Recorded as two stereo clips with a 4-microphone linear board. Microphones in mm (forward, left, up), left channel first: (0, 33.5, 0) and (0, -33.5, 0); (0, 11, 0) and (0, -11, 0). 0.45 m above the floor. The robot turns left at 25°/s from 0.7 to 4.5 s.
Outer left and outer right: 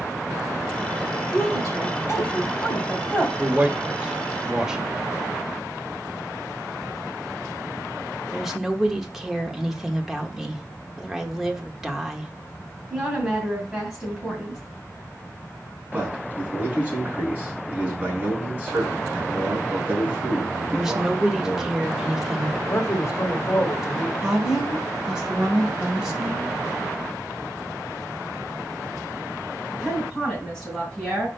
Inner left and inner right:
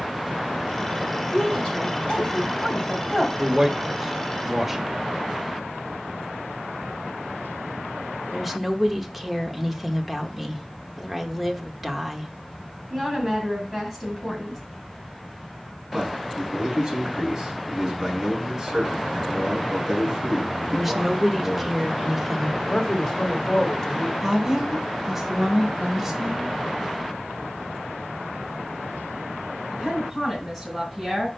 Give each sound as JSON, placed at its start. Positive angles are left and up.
{"t": 1.3, "sound": "a woman speaking", "side_deg": 60, "distance_m": 2.5}
{"t": 3.4, "sound": "a man speaking", "side_deg": -25, "distance_m": 1.1}
{"t": 8.3, "sound": "a woman speaking", "side_deg": -5, "distance_m": 0.9}
{"t": 12.9, "sound": "a woman speaking", "side_deg": -10, "distance_m": 3.0}
{"t": 15.9, "sound": "a man speaking", "side_deg": -20, "distance_m": 4.0}
{"t": 20.7, "sound": "a woman speaking", "side_deg": -5, "distance_m": 1.0}
{"t": 22.7, "sound": "a man speaking", "side_deg": 45, "distance_m": 1.4}
{"t": 24.2, "sound": "a woman speaking", "side_deg": -10, "distance_m": 1.9}
{"t": 29.7, "sound": "a woman speaking", "side_deg": 0, "distance_m": 3.0}